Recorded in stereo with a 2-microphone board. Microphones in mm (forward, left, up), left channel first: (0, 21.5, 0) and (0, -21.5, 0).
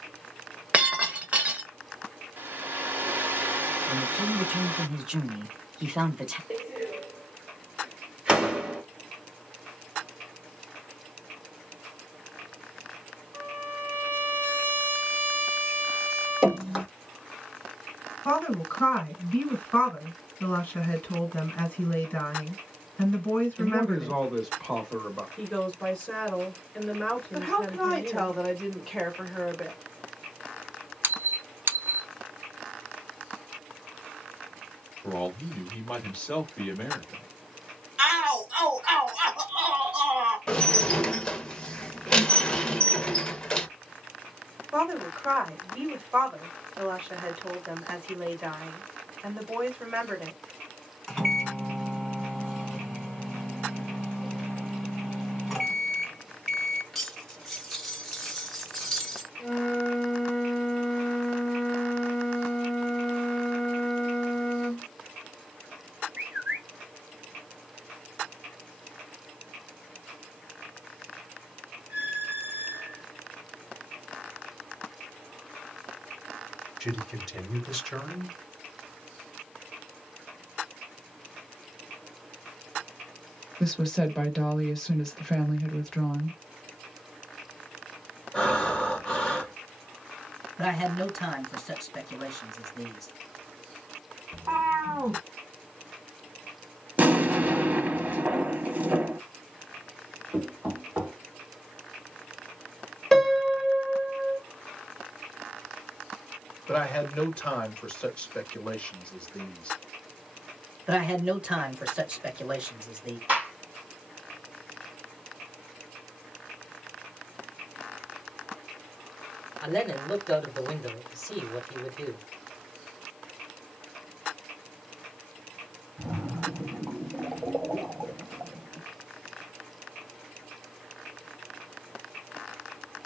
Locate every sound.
0.7 s breaking glass: 30° right (ahead or behind), 0.8 m
2.4 s a hair dryer: 50° right (ahead or behind), 0.8 m
3.9 s a man speaking: 20° right (ahead or behind), 0.9 m
6.5 s a door slam: 20° right (ahead or behind), 1.0 m
13.3 s a trumpet: 50° right (ahead or behind), 1.1 m
16.4 s dripping: 15° right (ahead or behind), 1.1 m
18.2 s a woman speaking: 40° left (ahead or behind), 1.7 m
23.6 s a man speaking: 5° right (ahead or behind), 0.8 m
25.4 s a woman speaking: 10° left (ahead or behind), 0.9 m
27.3 s a woman speaking: centre (ahead or behind), 1.0 m
31.0 s a squeak: 60° right (ahead or behind), 1.0 m
35.0 s a man speaking: 25° left (ahead or behind), 1.0 m
38.0 s a shout: 20° right (ahead or behind), 1.2 m
40.5 s dishes clattering: 20° left (ahead or behind), 0.5 m
44.7 s a woman speaking: 25° right (ahead or behind), 1.2 m
51.1 s a microwave: 5° left (ahead or behind), 1.6 m
56.9 s cutlery clinking: 5° left (ahead or behind), 0.9 m
59.4 s a flute: 5° left (ahead or behind), 1.0 m
66.2 s a bird: 55° right (ahead or behind), 0.8 m
71.9 s a squeak: 45° right (ahead or behind), 0.7 m
76.8 s a man speaking: 5° right (ahead or behind), 1.5 m
83.6 s a woman speaking: 5° left (ahead or behind), 1.0 m
88.3 s breathing: 15° left (ahead or behind), 1.4 m
90.6 s a man speaking: 5° left (ahead or behind), 1.8 m
94.3 s a cat meowing: 70° right (ahead or behind), 1.3 m
97.0 s an explosion: 40° right (ahead or behind), 0.5 m
100.3 s knocking: 40° right (ahead or behind), 1.2 m
103.1 s a piano: 10° left (ahead or behind), 1.0 m
106.7 s a man speaking: 25° left (ahead or behind), 1.1 m
110.9 s a man speaking: 25° right (ahead or behind), 1.0 m
113.3 s a gunshot: 35° right (ahead or behind), 1.5 m
119.6 s a man speaking: 5° right (ahead or behind), 1.5 m
126.0 s a splash: 25° right (ahead or behind), 0.5 m